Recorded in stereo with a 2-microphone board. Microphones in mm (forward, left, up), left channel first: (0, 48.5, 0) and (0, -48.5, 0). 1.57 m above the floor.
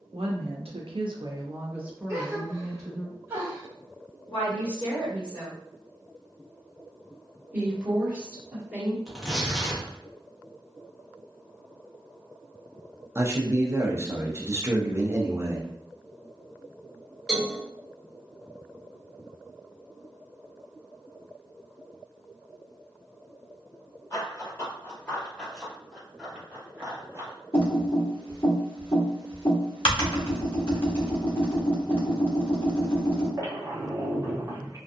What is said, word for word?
One man took his way along a spur leading into the... Why do you stare at me so? He forced a faint. I should be very sorry to disturb you in any way.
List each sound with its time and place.
0.1 s a woman speaking: 80° right, 0.8 m; by 3.1 s 15° left (ahead or behind), 1.2 m
2.1 s a gasp: 25° right (ahead or behind), 1.2 m
4.3 s a woman speaking: 55° left (ahead or behind), 1.2 m
7.5 s a woman speaking: 15° right (ahead or behind), 1.2 m
9.1 s tearing paper: 5° left (ahead or behind), 1.2 m
13.2 s a man speaking: 30° right (ahead or behind), 0.6 m
17.3 s a cowbell: 5° right (ahead or behind), 1.2 m
24.1 s running footsteps: 35° left (ahead or behind), 2.0 m; by 27.3 s 30° right (ahead or behind), 1.8 m
27.5 s typing on a keyboard: 80° left, 1.1 m
33.4 s a squeak: 30° right (ahead or behind), 0.7 m